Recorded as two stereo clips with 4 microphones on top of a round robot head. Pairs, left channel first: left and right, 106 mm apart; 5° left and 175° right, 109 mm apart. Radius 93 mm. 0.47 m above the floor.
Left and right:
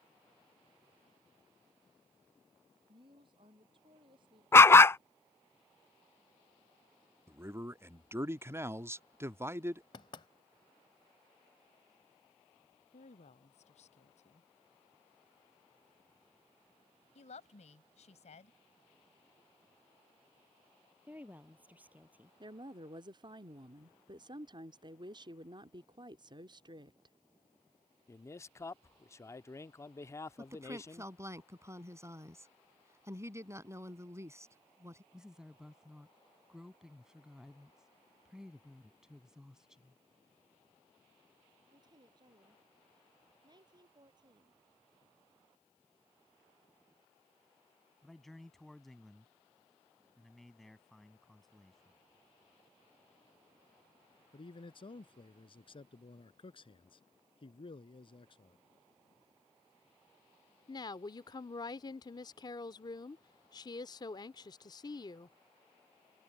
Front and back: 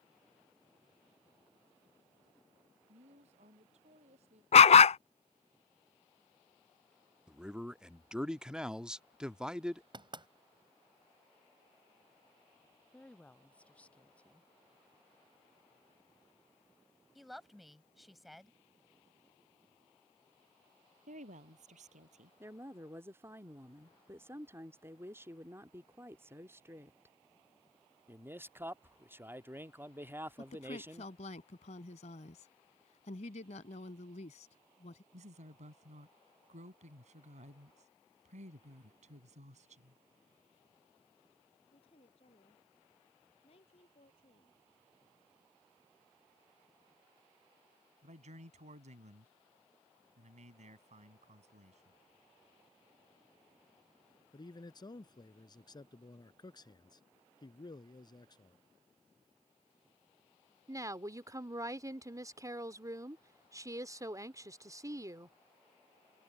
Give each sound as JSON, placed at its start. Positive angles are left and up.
{"t": 2.9, "sound": "a woman speaking", "azimuth_deg": -140}
{"t": 4.5, "sound": "a dog barking", "azimuth_deg": 25}
{"t": 7.3, "sound": "a man speaking", "azimuth_deg": -105}
{"t": 9.9, "sound": "knocking", "azimuth_deg": 145}
{"t": 12.9, "sound": "a woman speaking", "azimuth_deg": 80}
{"t": 17.1, "sound": "a woman speaking", "azimuth_deg": 95}
{"t": 21.1, "sound": "a woman speaking", "azimuth_deg": -170}
{"t": 22.4, "sound": "a woman speaking", "azimuth_deg": -115}
{"t": 28.1, "sound": "a man speaking", "azimuth_deg": 130}
{"t": 30.4, "sound": "a woman speaking", "azimuth_deg": -25}
{"t": 35.1, "sound": "a woman speaking", "azimuth_deg": -175}
{"t": 41.7, "sound": "a woman speaking", "azimuth_deg": -40}
{"t": 48.0, "sound": "a man speaking", "azimuth_deg": 180}
{"t": 54.3, "sound": "a man speaking", "azimuth_deg": 55}
{"t": 60.7, "sound": "a woman speaking", "azimuth_deg": 130}